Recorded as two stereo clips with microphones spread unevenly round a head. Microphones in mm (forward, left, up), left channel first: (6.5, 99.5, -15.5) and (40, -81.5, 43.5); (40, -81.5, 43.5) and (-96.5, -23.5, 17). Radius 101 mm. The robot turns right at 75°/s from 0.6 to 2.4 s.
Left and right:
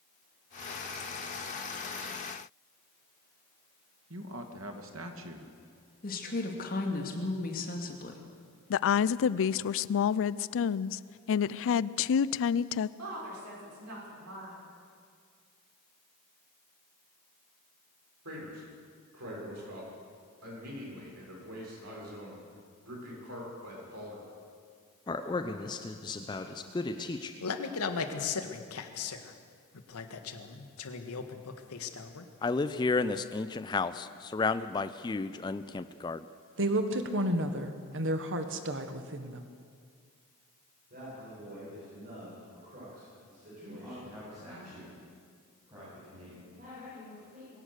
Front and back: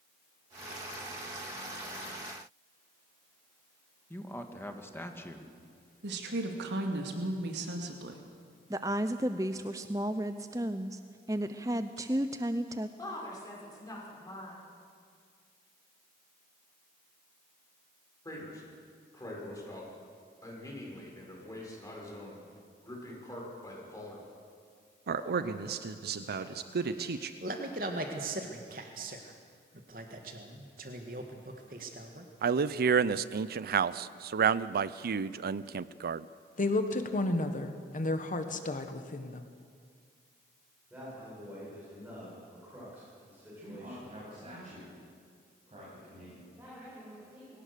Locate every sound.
4.1 s a man speaking: 100° right, 2 m
6.0 s a woman speaking: 150° left, 2.5 m
8.7 s a woman speaking: 80° left, 0.5 m
13.0 s a woman speaking: 85° right, 6.5 m
18.2 s a man speaking: 90° right, 7 m
25.1 s a man speaking: 175° left, 0.7 m
27.4 s a man speaking: 105° left, 1.7 m
32.4 s a man speaking: 175° left, 0.5 m
36.6 s a woman speaking: 60° right, 1.6 m
40.9 s a man speaking: 125° right, 8 m
43.6 s a man speaking: 150° right, 9 m
46.5 s a woman speaking: 130° right, 9 m